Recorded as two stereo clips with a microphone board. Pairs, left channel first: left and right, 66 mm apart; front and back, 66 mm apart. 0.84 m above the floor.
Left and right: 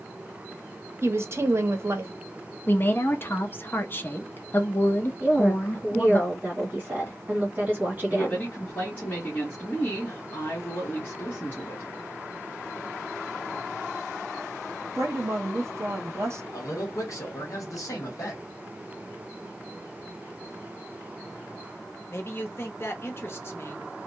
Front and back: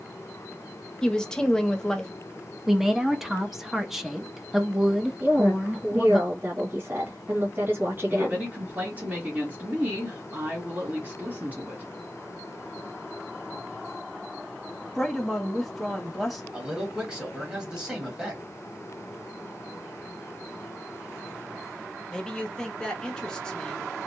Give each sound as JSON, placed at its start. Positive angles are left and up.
{"t": 1.0, "sound": "a woman speaking", "azimuth_deg": -75, "distance_m": 0.7}
{"t": 2.7, "sound": "a woman speaking", "azimuth_deg": 100, "distance_m": 0.5}
{"t": 5.2, "sound": "a woman speaking", "azimuth_deg": -140, "distance_m": 1.3}
{"t": 8.1, "sound": "a woman speaking", "azimuth_deg": 140, "distance_m": 1.1}
{"t": 14.9, "sound": "a woman speaking", "azimuth_deg": -90, "distance_m": 0.9}
{"t": 16.5, "sound": "a man speaking", "azimuth_deg": 100, "distance_m": 1.1}
{"t": 22.1, "sound": "a man speaking", "azimuth_deg": 70, "distance_m": 0.7}